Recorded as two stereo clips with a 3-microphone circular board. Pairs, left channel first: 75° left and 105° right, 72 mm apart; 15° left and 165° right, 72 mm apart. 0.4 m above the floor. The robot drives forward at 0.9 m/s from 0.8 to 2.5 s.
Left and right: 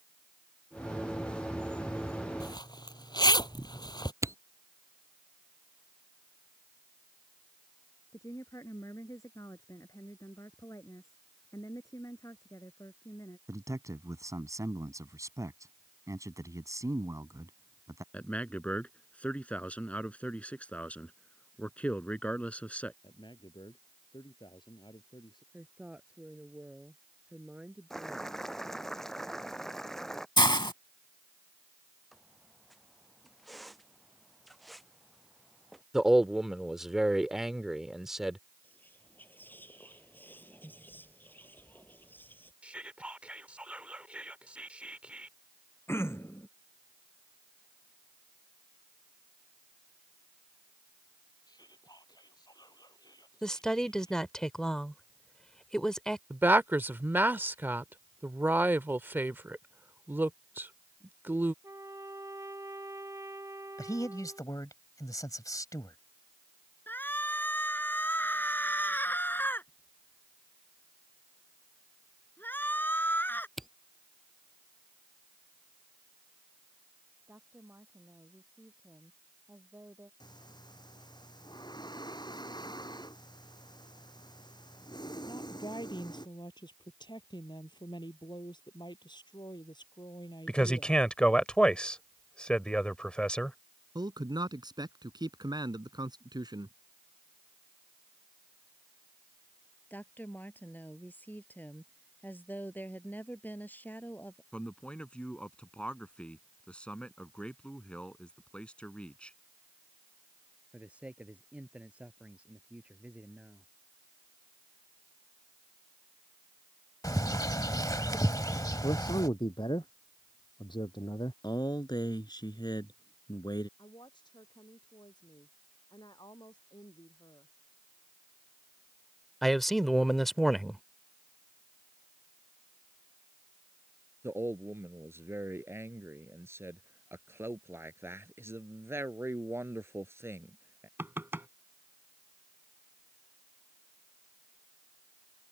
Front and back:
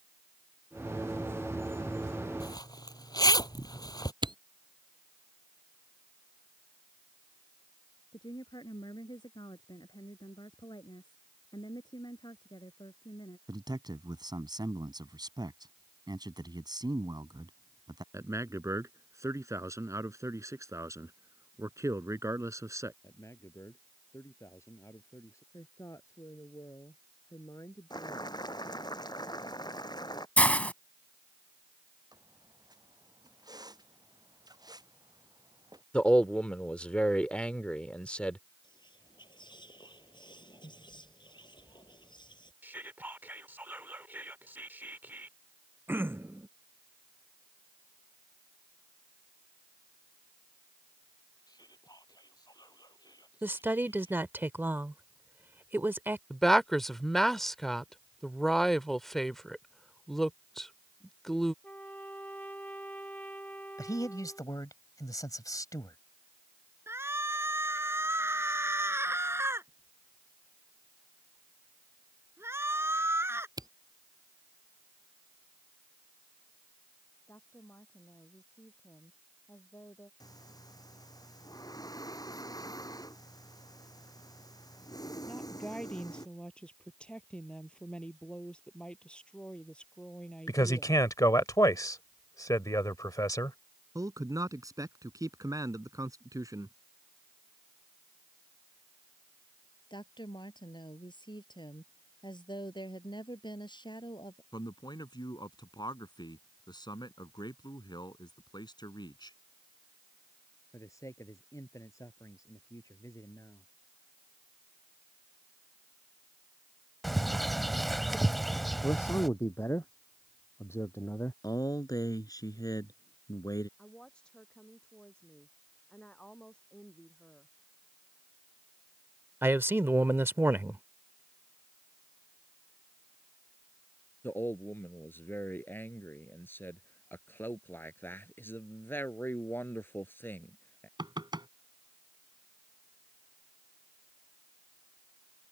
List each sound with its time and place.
2.4 s a zipper: 50° left
4.2 s a camera shutter: 155° right
8.1 s a woman speaking: 30° left
13.5 s a man speaking: 150° right
18.1 s a man speaking: 150° left
23.0 s a man speaking: 65° left
25.5 s a woman speaking: 30° right
27.9 s boiling: 10° right
30.4 s a hiss: 85° left
32.1 s a squeak: 165° left
35.9 s a man speaking: 30° right
38.6 s whispering: 10° left
42.6 s whispering: 155° right
45.9 s throat clearing: 135° left
51.5 s whispering: 45° left
53.4 s a woman speaking: 155° left
56.3 s a woman speaking: 65° right
61.6 s a trumpet: 55° right
63.8 s a man speaking: 45° left
66.9 s a shout: 140° left
73.6 s a camera shutter: 165° left
77.3 s a woman speaking: 40° right
80.2 s breathing: 50° left
85.3 s a woman speaking: 95° left
90.5 s a man speaking: straight ahead
94.0 s a man speaking: 125° right
99.9 s a woman speaking: 10° left
104.5 s a man speaking: straight ahead
110.7 s a man speaking: 30° right
117.0 s a bird: 105° left
118.8 s a man speaking: 70° left
121.4 s a man speaking: 50° left
123.8 s a woman speaking: 95° left
129.4 s a man speaking: 160° left
134.2 s a man speaking: 45° right
141.0 s knocking: 165° right